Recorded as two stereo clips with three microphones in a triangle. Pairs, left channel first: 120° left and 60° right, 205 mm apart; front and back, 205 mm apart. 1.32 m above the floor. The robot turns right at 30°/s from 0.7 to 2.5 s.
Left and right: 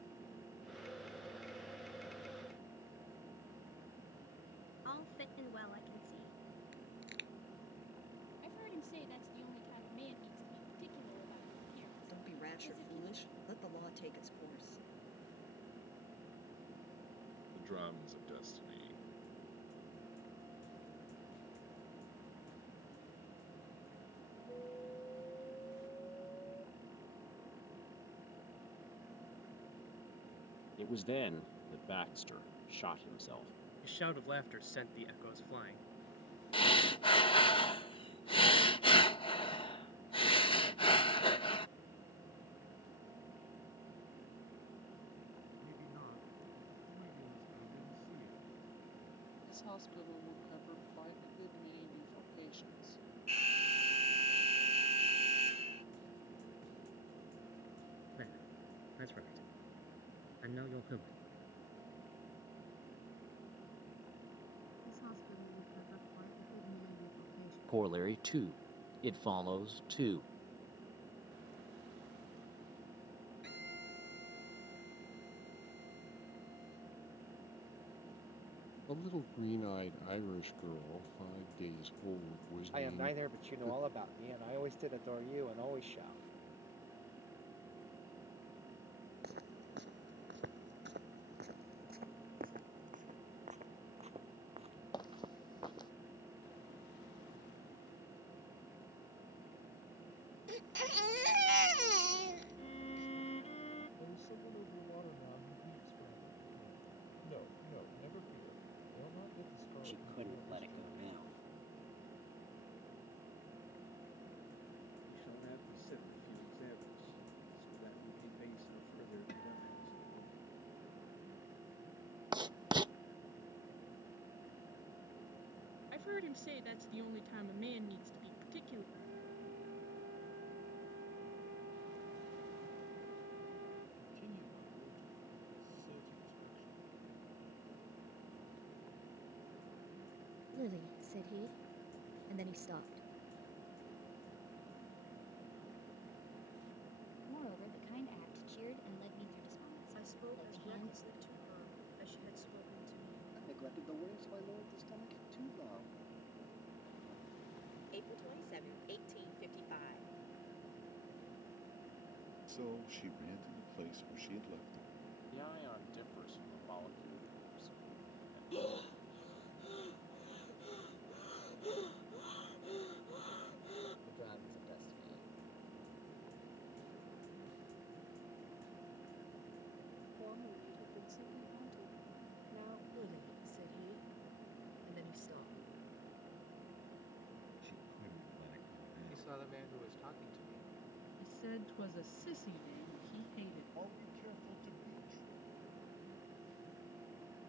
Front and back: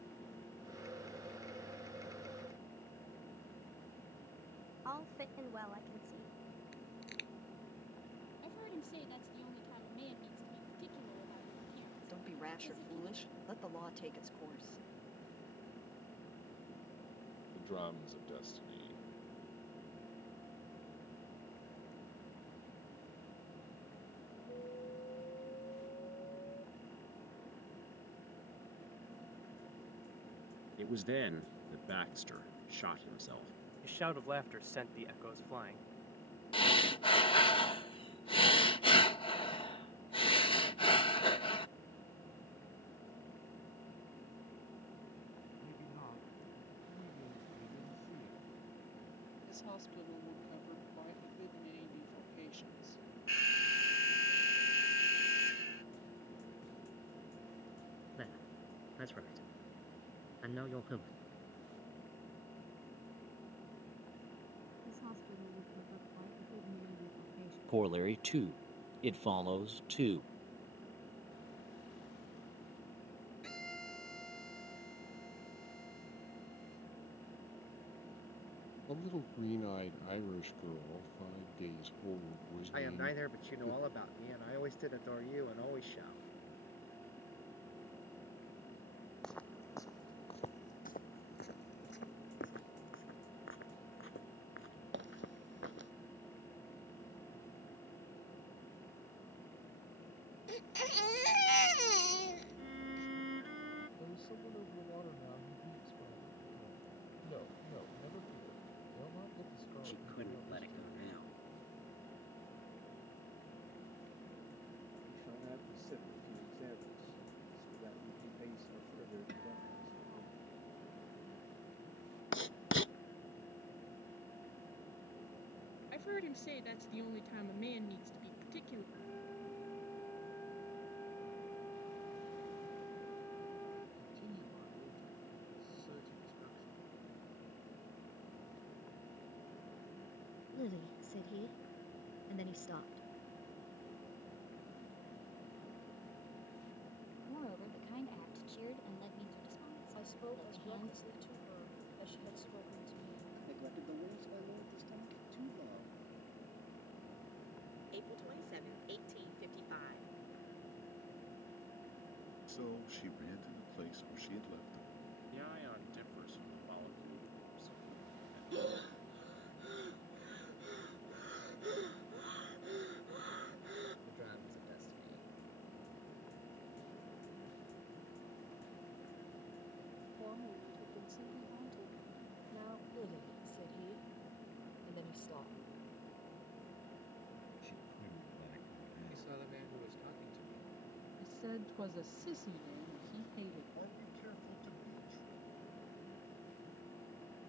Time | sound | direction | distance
4.8 | a woman speaking | 105° left | ?
6.7 | a pop | 35° right | ?
8.4 | a woman speaking | 65° left | ?
12.1 | a woman speaking | 85° left | ?
17.5 | a man speaking | 65° right | ?
24.5 | an alarm | 40° left | ?
30.8 | a man speaking | straight behind | ?
33.8 | a man speaking | 100° left | ?
36.5 | breathing | 60° left | ?
45.6 | a man speaking | 55° right | ?
49.5 | a woman speaking | 55° left | ?
53.3 | an alarm | straight ahead | ?
58.2 | a man speaking | 90° right | ?
64.9 | a woman speaking | 120° left | ?
67.7 | a man speaking | 125° right | ?
73.4 | a violin | 85° right | ?
78.9 | a man speaking | 55° left | ?
82.7 | a man speaking | straight ahead | ?
89.2 | footsteps | 85° right | ?
94.9 | footsteps | 175° right | ?
100.5 | a baby crying | 35° right | ?
102.6 | a violin | straight behind | ?
104.0 | a woman speaking | 65° left | ?
109.8 | a man speaking | 5° right | ?
115.1 | a man speaking | 105° left | ?
119.3 | a guitar | 150° left | ?
122.3 | writing | 10° left | ?
125.9 | a woman speaking | 35° right | ?
128.9 | a flute | 80° right | ?
134.0 | a man speaking | 110° right | ?
140.5 | a woman speaking | 20° right | ?
147.3 | a woman speaking | 60° left | ?
149.9 | a woman speaking | 65° right | ?
153.3 | a man speaking | 155° right | ?
157.9 | a woman speaking | 165° left | ?
162.5 | a man speaking | 10° right | ?
165.3 | a man speaking | 175° right | ?
168.5 | breathing | 175° left | ?
174.1 | a man speaking | 175° right | ?
180.2 | a woman speaking | 115° right | ?
182.9 | a woman speaking | 65° right | ?
187.6 | a man speaking | 35° right | ?
189.1 | a man speaking | 145° right | ?
191.2 | a woman speaking | 110° left | ?
193.8 | a man speaking | 10° right | ?